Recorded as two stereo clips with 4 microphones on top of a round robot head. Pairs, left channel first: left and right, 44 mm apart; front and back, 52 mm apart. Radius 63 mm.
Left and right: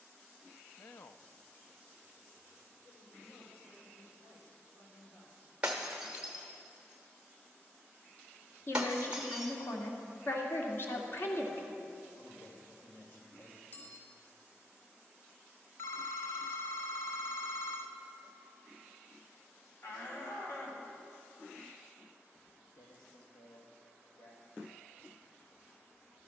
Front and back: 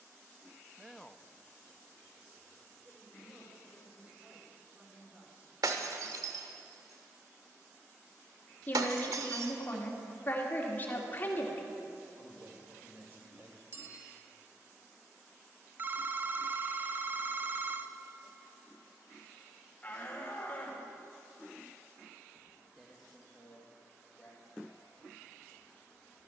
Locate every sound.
0.8 s a man speaking: 120° left, 0.6 m; by 3.8 s 40° left, 3.5 m
2.8 s a woman speaking: 125° left, 3 m
5.6 s breaking glass: 160° right, 1.0 m
8.7 s a woman speaking: 55° left, 2.5 m
12.2 s a man speaking: 135° left, 3 m
13.7 s a bell: 140° left, 1.4 m
15.8 s a phone ringing: 125° left, 0.6 m
19.8 s a shout: 70° left, 3.5 m
22.4 s footsteps: 110° left, 1.4 m; by 26.3 s 80° left, 4.5 m